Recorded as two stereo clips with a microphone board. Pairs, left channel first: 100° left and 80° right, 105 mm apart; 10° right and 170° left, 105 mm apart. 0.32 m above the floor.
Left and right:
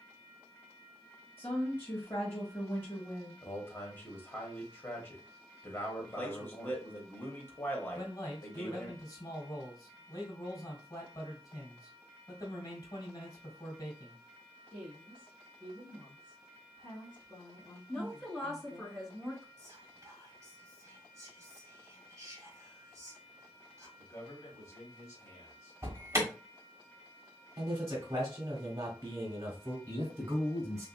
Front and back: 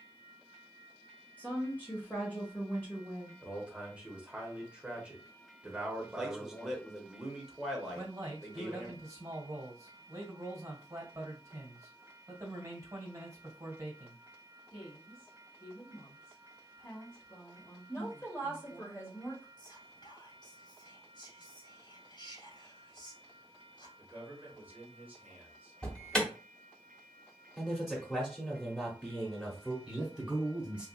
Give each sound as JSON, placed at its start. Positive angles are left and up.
{"t": 1.4, "sound": "a woman speaking", "azimuth_deg": 50, "distance_m": 1.2}
{"t": 3.4, "sound": "a man speaking", "azimuth_deg": 115, "distance_m": 1.0}
{"t": 6.0, "sound": "a man speaking", "azimuth_deg": 95, "distance_m": 0.9}
{"t": 8.0, "sound": "a man speaking", "azimuth_deg": 130, "distance_m": 1.5}
{"t": 14.7, "sound": "a woman speaking", "azimuth_deg": 40, "distance_m": 2.0}
{"t": 17.9, "sound": "a woman speaking", "azimuth_deg": 15, "distance_m": 1.5}
{"t": 19.6, "sound": "whispering", "azimuth_deg": -30, "distance_m": 1.5}
{"t": 24.0, "sound": "a man speaking", "azimuth_deg": 115, "distance_m": 1.3}
{"t": 25.8, "sound": "an alarm", "azimuth_deg": -85, "distance_m": 1.3}
{"t": 27.6, "sound": "a man speaking", "azimuth_deg": -100, "distance_m": 1.1}
{"t": 29.9, "sound": "a man speaking", "azimuth_deg": -115, "distance_m": 1.5}